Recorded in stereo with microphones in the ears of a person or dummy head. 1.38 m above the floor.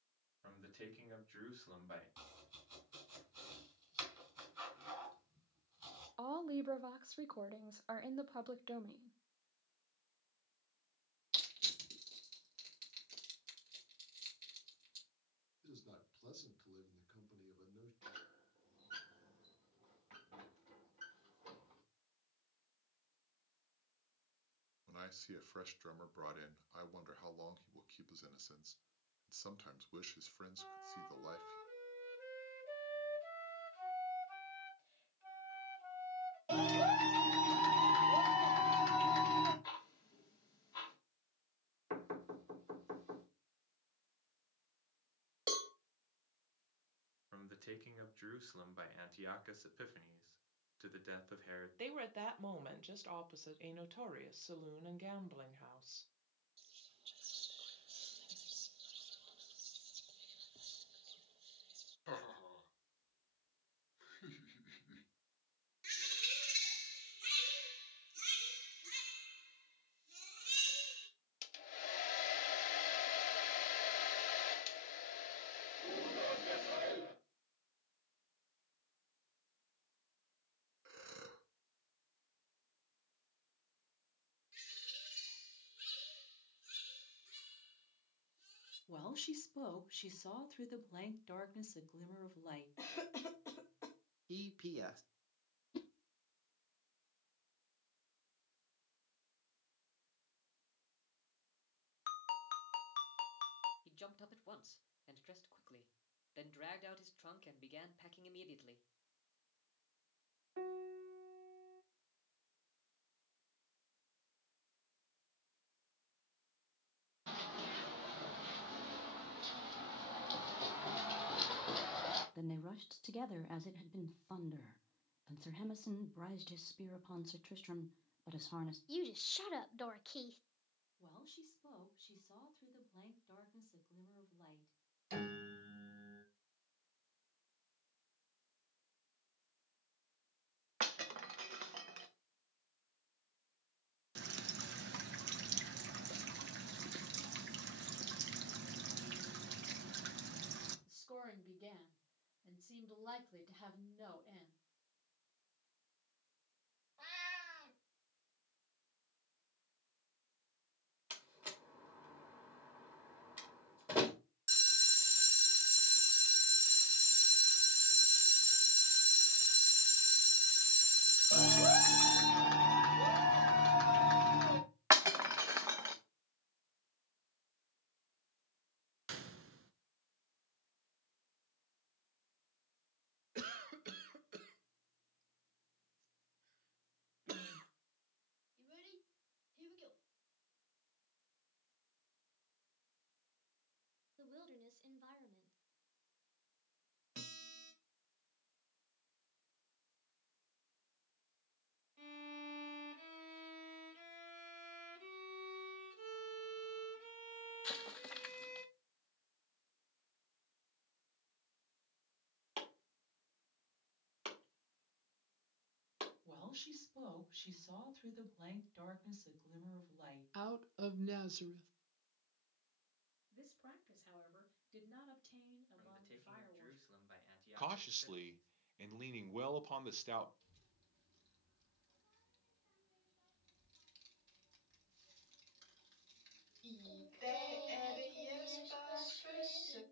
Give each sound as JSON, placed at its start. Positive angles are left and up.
{"t": 0.4, "sound": "a man speaking", "side_deg": -70, "distance_m": 3.0}
{"t": 2.2, "sound": "chopping", "side_deg": -15, "distance_m": 3.5}
{"t": 6.2, "sound": "a woman speaking", "side_deg": -20, "distance_m": 0.6}
{"t": 11.3, "sound": "crushing", "side_deg": -50, "distance_m": 3.0}
{"t": 15.6, "sound": "a man speaking", "side_deg": -60, "distance_m": 4.0}
{"t": 18.0, "sound": "a squeak", "side_deg": -35, "distance_m": 2.0}
{"t": 24.9, "sound": "a man speaking", "side_deg": -80, "distance_m": 0.8}
{"t": 30.6, "sound": "a flute", "side_deg": -15, "distance_m": 2.5}
{"t": 36.5, "sound": "a clap", "side_deg": -40, "distance_m": 3.0}
{"t": 39.6, "sound": "ticking", "side_deg": 25, "distance_m": 1.8}
{"t": 41.9, "sound": "knocking", "side_deg": -45, "distance_m": 3.5}
{"t": 45.5, "sound": "a cowbell", "side_deg": -20, "distance_m": 1.1}
{"t": 47.3, "sound": "a man speaking", "side_deg": -75, "distance_m": 1.2}
{"t": 51.8, "sound": "a woman speaking", "side_deg": -40, "distance_m": 0.9}
{"t": 56.6, "sound": "whispering", "side_deg": -35, "distance_m": 0.5}
{"t": 62.1, "sound": "laughter", "side_deg": 60, "distance_m": 1.0}
{"t": 65.8, "sound": "a bird", "side_deg": -50, "distance_m": 0.9}
{"t": 71.4, "sound": "a hair dryer", "side_deg": 45, "distance_m": 0.6}
{"t": 75.8, "sound": "a shout", "side_deg": -45, "distance_m": 3.5}
{"t": 80.8, "sound": "breathing", "side_deg": -60, "distance_m": 0.9}
{"t": 84.5, "sound": "a bird", "side_deg": -15, "distance_m": 3.0}
{"t": 88.9, "sound": "a woman speaking", "side_deg": 45, "distance_m": 1.0}
{"t": 92.8, "sound": "a cough", "side_deg": 15, "distance_m": 0.9}
{"t": 94.3, "sound": "a man speaking", "side_deg": -75, "distance_m": 0.9}
{"t": 95.7, "sound": "a whoosh", "side_deg": 25, "distance_m": 0.6}
{"t": 102.1, "sound": "a ringtone", "side_deg": 45, "distance_m": 0.9}
{"t": 103.8, "sound": "a man speaking", "side_deg": 35, "distance_m": 1.0}
{"t": 110.6, "sound": "a piano", "side_deg": -60, "distance_m": 0.7}
{"t": 117.3, "sound": "running footsteps", "side_deg": -35, "distance_m": 2.0}
{"t": 122.3, "sound": "a woman speaking", "side_deg": -5, "distance_m": 0.6}
{"t": 128.9, "sound": "a woman speaking", "side_deg": 5, "distance_m": 0.6}
{"t": 131.0, "sound": "a woman speaking", "side_deg": 25, "distance_m": 2.0}
{"t": 135.1, "sound": "a piano", "side_deg": -55, "distance_m": 4.0}
{"t": 140.8, "sound": "breaking glass", "side_deg": -40, "distance_m": 0.7}
{"t": 144.2, "sound": "dripping", "side_deg": -55, "distance_m": 0.6}
{"t": 150.9, "sound": "a woman speaking", "side_deg": -20, "distance_m": 1.9}
{"t": 157.0, "sound": "a cat meowing", "side_deg": -20, "distance_m": 3.5}
{"t": 161.1, "sound": "a door slam", "side_deg": -10, "distance_m": 1.6}
{"t": 164.5, "sound": "a bell", "side_deg": -15, "distance_m": 0.9}
{"t": 171.3, "sound": "a clap", "side_deg": -65, "distance_m": 2.0}
{"t": 174.9, "sound": "breaking glass", "side_deg": -10, "distance_m": 0.9}
{"t": 179.1, "sound": "a gunshot", "side_deg": -60, "distance_m": 0.5}
{"t": 183.3, "sound": "a cough", "side_deg": -50, "distance_m": 0.5}
{"t": 188.6, "sound": "a child speaking", "side_deg": -50, "distance_m": 4.0}
{"t": 194.2, "sound": "a woman speaking", "side_deg": -45, "distance_m": 1.1}
{"t": 197.2, "sound": "a guitar", "side_deg": -45, "distance_m": 1.7}
{"t": 202.0, "sound": "a violin", "side_deg": -40, "distance_m": 1.8}
{"t": 207.6, "sound": "an explosion", "side_deg": 5, "distance_m": 0.7}
{"t": 212.6, "sound": "chopping", "side_deg": -30, "distance_m": 1.9}
{"t": 216.2, "sound": "a woman speaking", "side_deg": -50, "distance_m": 4.0}
{"t": 220.3, "sound": "a woman speaking", "side_deg": -75, "distance_m": 0.5}
{"t": 223.3, "sound": "a woman speaking", "side_deg": -70, "distance_m": 3.0}
{"t": 225.8, "sound": "a man speaking", "side_deg": -70, "distance_m": 2.5}
{"t": 227.6, "sound": "a man speaking", "side_deg": -40, "distance_m": 0.7}
{"t": 230.4, "sound": "a child speaking", "side_deg": -65, "distance_m": 2.5}
{"t": 236.6, "sound": "singing", "side_deg": -55, "distance_m": 4.0}